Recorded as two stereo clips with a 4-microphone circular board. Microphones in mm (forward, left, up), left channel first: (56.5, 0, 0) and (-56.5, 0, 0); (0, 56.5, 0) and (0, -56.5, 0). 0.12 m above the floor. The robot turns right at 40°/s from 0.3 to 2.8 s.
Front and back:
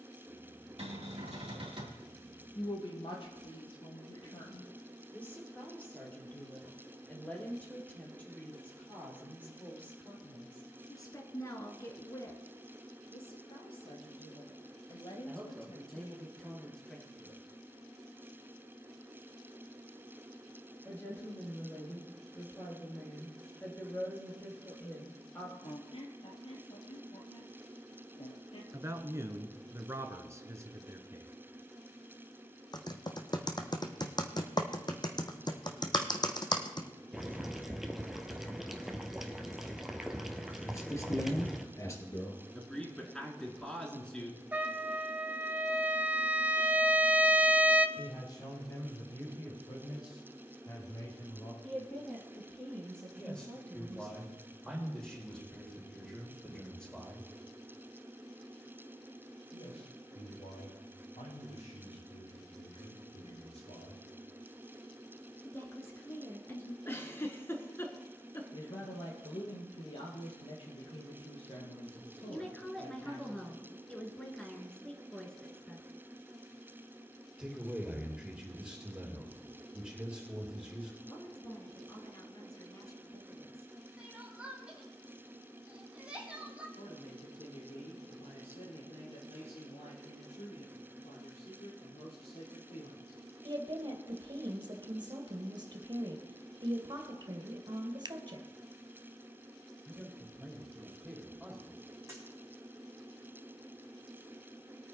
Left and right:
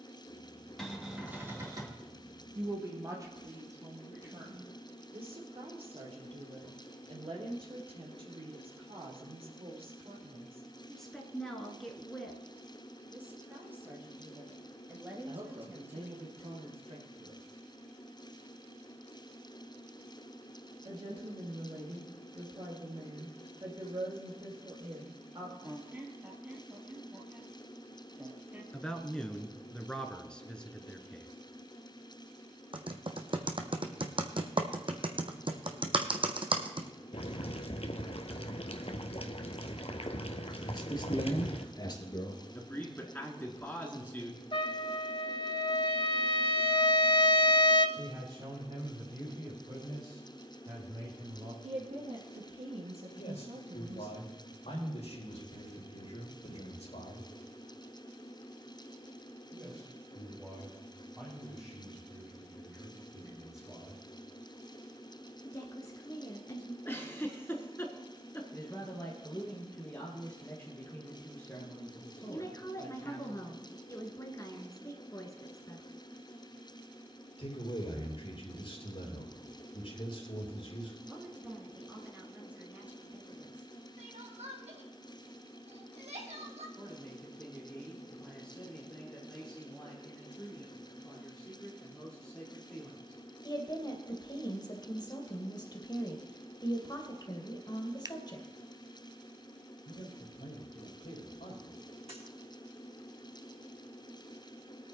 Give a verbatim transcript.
You will be much pleased when we return. This surprised Sergeant Doolittle, and led him to attempt to read its cause in his host's countenance. I expect now I'll get whipped. This surprised Sergeant Doolittle, and led him I to attempt to read the tone and strength to it. A gentleman, milady, replied the man, as they rose the pistol in. Up. About noon, the robbers visited their cave. Is this the end? Asked the girl. A brief but active pause ensued. He had shown him the beauty of goodness, had made him love. He had been at the pains of yes, consulting. Replied. I knew that she was a gifted creature, the German spy. Yes, he replied. I knew that she was a gifted creature, the German spy. The deck was clear and it is rather like alluding to the obvious connection between the two ceremonies of the sword. You may call it my humble home. It was Blink Iron, sleek voice that spoke. Take away, I entreat you, this stiletto, which henceforth is used. Woman's vanity often outruns her natural diffidence. They don't love me! They don't love me! Pardon me, continued he, if my Ascidian name that may seem like an intrusion upon your secret and most sacred feelings. He had been at the pains of consulting Mister Perry, the apothecary, on the subject. You don't complain to a clear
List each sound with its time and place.
0.8 s a cupboard door: 175° left, 3.5 m; by 2.0 s 135° right, 3.5 m
2.5 s a woman speaking: 45° right, 2.5 m; by 4.7 s 35° right, 2.5 m
5.1 s a woman speaking: 75° right, 3 m
10.9 s a woman speaking: 5° left, 1.3 m
13.1 s a woman speaking: 20° right, 2.5 m
15.3 s a man speaking: 85° right, 2 m
20.9 s a woman speaking: 65° right, 2.5 m
25.6 s a squeak: 20° right, 1.6 m
28.7 s a man speaking: 160° left, 1.1 m
32.7 s typing on a keyboard: 50° right, 1.1 m
37.1 s boiling: 95° left, 0.9 m
40.6 s a man speaking: 55° left, 2 m
42.5 s a man speaking: 65° left, 1.7 m
44.5 s a trumpet: 110° left, 0.6 m
48.0 s a man speaking: 50° right, 5 m
51.6 s a woman speaking: 80° right, 3.5 m
53.2 s a man speaking: 85° left, 4.5 m
59.5 s a man speaking: 5° right, 6.5 m
65.4 s a woman speaking: 55° left, 1.3 m
66.8 s a giggle: 45° left, 1.3 m
68.5 s a man speaking: 20° left, 2 m
72.3 s a woman speaking: 75° left, 1.6 m
77.4 s a man speaking: 100° left, 3 m
81.0 s a woman speaking: 25° right, 1.9 m
84.0 s crying: 100° right, 1.7 m
86.8 s a man speaking: 10° left, 5.5 m
93.4 s a woman speaking: 135° left, 2.5 m
98.0 s scissors: 135° right, 0.5 m
99.8 s a man speaking: 100° left, 4 m
102.1 s a dropped coin: 120° right, 3 m